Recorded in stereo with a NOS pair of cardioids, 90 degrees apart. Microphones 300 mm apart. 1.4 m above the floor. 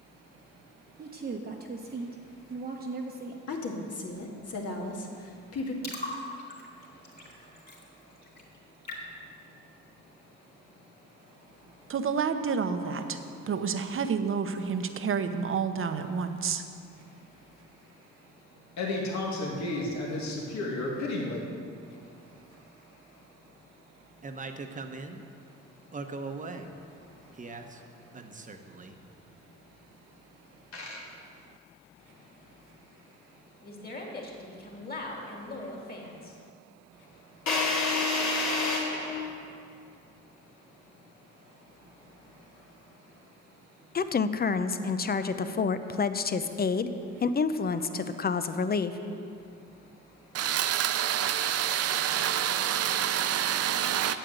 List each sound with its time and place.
1.0 s a woman speaking: 30° right, 1.1 m
3.5 s a woman speaking: 55° left, 2 m
5.8 s a splash: 30° left, 3.5 m
11.9 s a woman speaking: 45° right, 0.9 m
18.8 s a woman speaking: 65° left, 2 m
24.2 s a man speaking: 25° right, 1.1 m
30.7 s a dropped coin: 65° left, 2.5 m
33.6 s a woman speaking: 30° left, 3 m
37.5 s a drill: 65° left, 3 m
44.0 s a woman speaking: 30° left, 0.6 m
50.4 s sawing: 55° right, 0.5 m